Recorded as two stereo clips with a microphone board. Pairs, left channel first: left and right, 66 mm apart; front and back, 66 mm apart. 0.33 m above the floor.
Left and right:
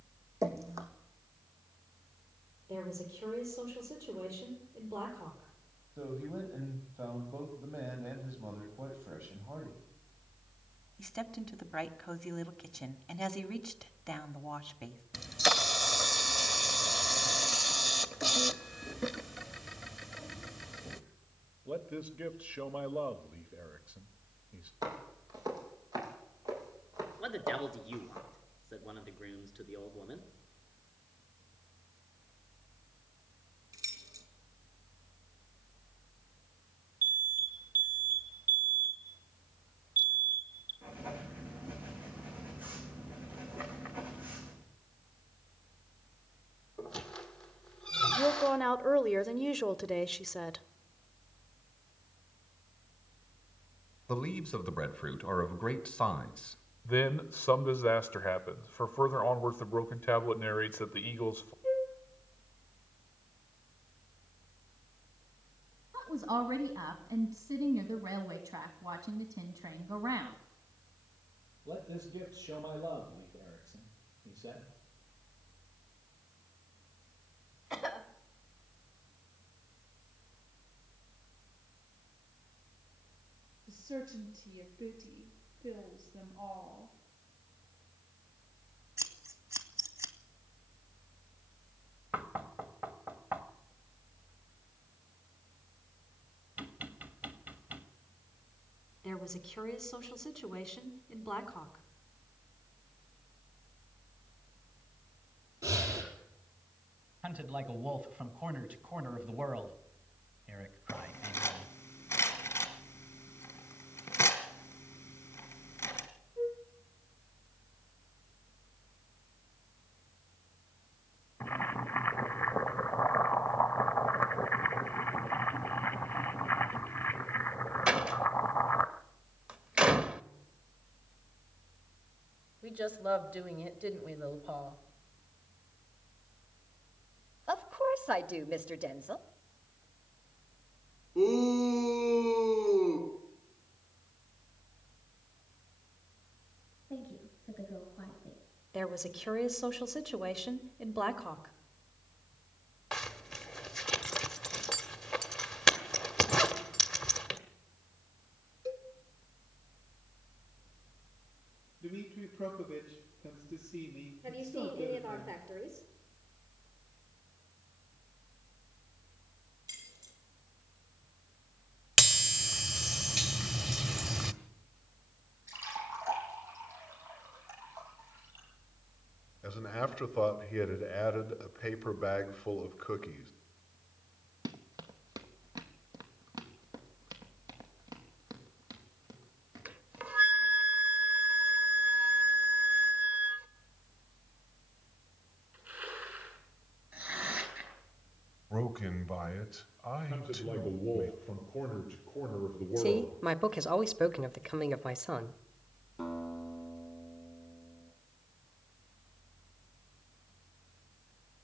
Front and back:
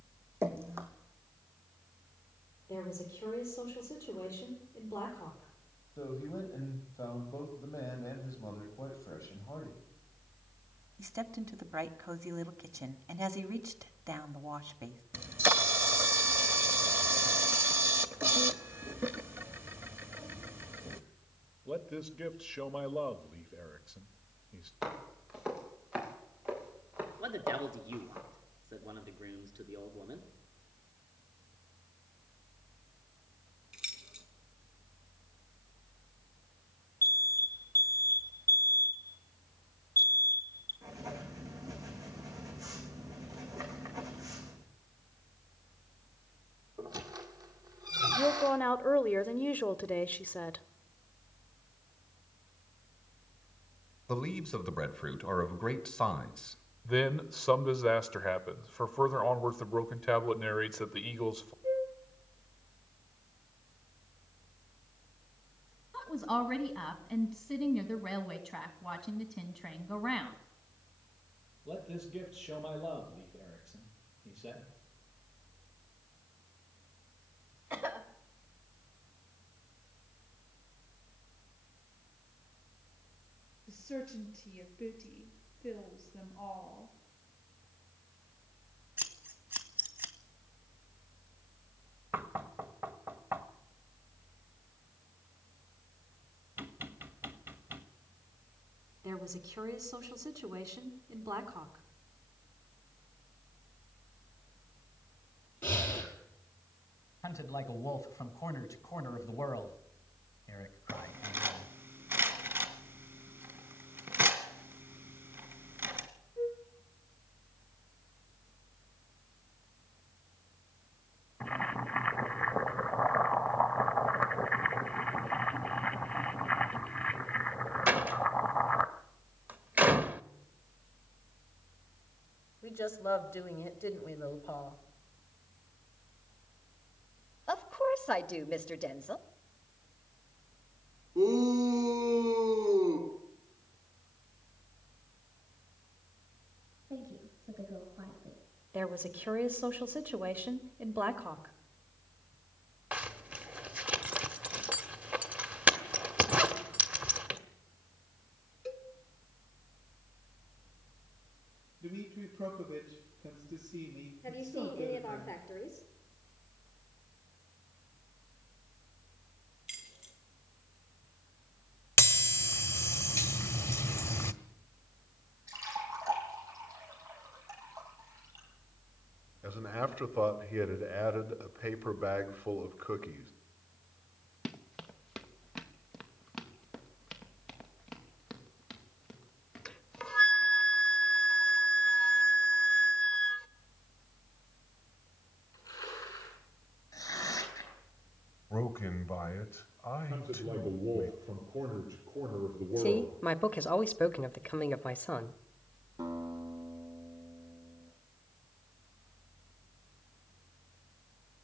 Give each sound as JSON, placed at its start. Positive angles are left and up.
{"t": 0.4, "sound": "dripping", "azimuth_deg": -130, "distance_m": 3.0}
{"t": 2.7, "sound": "a woman speaking", "azimuth_deg": -50, "distance_m": 9.0}
{"t": 6.0, "sound": "a man speaking", "azimuth_deg": -40, "distance_m": 9.5}
{"t": 11.0, "sound": "a woman speaking", "azimuth_deg": 170, "distance_m": 1.6}
{"t": 15.1, "sound": "a camera shutter", "azimuth_deg": 180, "distance_m": 1.1}
{"t": 21.6, "sound": "a man speaking", "azimuth_deg": -115, "distance_m": 1.1}
{"t": 24.8, "sound": "footsteps", "azimuth_deg": -95, "distance_m": 10.0}
{"t": 27.2, "sound": "a man speaking", "azimuth_deg": 175, "distance_m": 4.0}
{"t": 33.7, "sound": "keys jangling", "azimuth_deg": -100, "distance_m": 2.5}
{"t": 37.0, "sound": "an alarm", "azimuth_deg": -40, "distance_m": 3.0}
{"t": 40.8, "sound": "writing", "azimuth_deg": -155, "distance_m": 6.5}
{"t": 46.8, "sound": "a squeak", "azimuth_deg": 165, "distance_m": 2.0}
{"t": 48.1, "sound": "a woman speaking", "azimuth_deg": 10, "distance_m": 0.9}
{"t": 54.1, "sound": "a man speaking", "azimuth_deg": 55, "distance_m": 1.3}
{"t": 56.9, "sound": "a man speaking", "azimuth_deg": 90, "distance_m": 0.9}
{"t": 61.6, "sound": "a flute", "azimuth_deg": 170, "distance_m": 5.0}
{"t": 65.9, "sound": "a woman speaking", "azimuth_deg": -85, "distance_m": 2.5}
{"t": 71.7, "sound": "a man speaking", "azimuth_deg": -95, "distance_m": 9.0}
{"t": 77.7, "sound": "a cough", "azimuth_deg": -175, "distance_m": 1.6}
{"t": 83.7, "sound": "a woman speaking", "azimuth_deg": -75, "distance_m": 7.5}
{"t": 89.0, "sound": "scissors", "azimuth_deg": -125, "distance_m": 1.6}
{"t": 92.1, "sound": "knocking", "azimuth_deg": -145, "distance_m": 1.4}
{"t": 99.0, "sound": "a woman speaking", "azimuth_deg": 170, "distance_m": 3.0}
{"t": 105.6, "sound": "breathing", "azimuth_deg": -60, "distance_m": 4.5}
{"t": 107.2, "sound": "a man speaking", "azimuth_deg": -25, "distance_m": 2.5}
{"t": 110.9, "sound": "cutlery clinking", "azimuth_deg": 135, "distance_m": 1.9}
{"t": 116.4, "sound": "a flute", "azimuth_deg": -45, "distance_m": 4.5}
{"t": 121.4, "sound": "boiling", "azimuth_deg": 60, "distance_m": 1.0}
{"t": 127.9, "sound": "a door slam", "azimuth_deg": -150, "distance_m": 0.6}
{"t": 132.6, "sound": "a woman speaking", "azimuth_deg": -35, "distance_m": 2.0}
{"t": 137.5, "sound": "a woman speaking", "azimuth_deg": -50, "distance_m": 1.0}
{"t": 141.2, "sound": "a shout", "azimuth_deg": 180, "distance_m": 4.5}
{"t": 146.9, "sound": "a woman speaking", "azimuth_deg": 155, "distance_m": 4.0}
{"t": 148.7, "sound": "a woman speaking", "azimuth_deg": -175, "distance_m": 1.6}
{"t": 152.9, "sound": "a zipper", "azimuth_deg": 155, "distance_m": 1.3}
{"t": 158.7, "sound": "a cowbell", "azimuth_deg": -85, "distance_m": 1.9}
{"t": 161.8, "sound": "a man speaking", "azimuth_deg": -160, "distance_m": 8.0}
{"t": 164.2, "sound": "a woman speaking", "azimuth_deg": -50, "distance_m": 6.5}
{"t": 169.7, "sound": "keys jangling", "azimuth_deg": -100, "distance_m": 4.5}
{"t": 172.0, "sound": "a chime", "azimuth_deg": -10, "distance_m": 0.9}
{"t": 175.5, "sound": "a splash", "azimuth_deg": -140, "distance_m": 8.5}
{"t": 179.4, "sound": "a man speaking", "azimuth_deg": 155, "distance_m": 1.4}
{"t": 184.4, "sound": "running footsteps", "azimuth_deg": -80, "distance_m": 1.9}
{"t": 189.7, "sound": "a flute", "azimuth_deg": -60, "distance_m": 0.6}
{"t": 195.5, "sound": "crushing", "azimuth_deg": -30, "distance_m": 7.0}
{"t": 196.9, "sound": "tearing paper", "azimuth_deg": -30, "distance_m": 4.5}
{"t": 198.5, "sound": "a man speaking", "azimuth_deg": -5, "distance_m": 1.4}
{"t": 200.1, "sound": "a man speaking", "azimuth_deg": 175, "distance_m": 5.0}
{"t": 202.8, "sound": "a man speaking", "azimuth_deg": -25, "distance_m": 0.9}
{"t": 206.0, "sound": "a guitar", "azimuth_deg": 175, "distance_m": 1.9}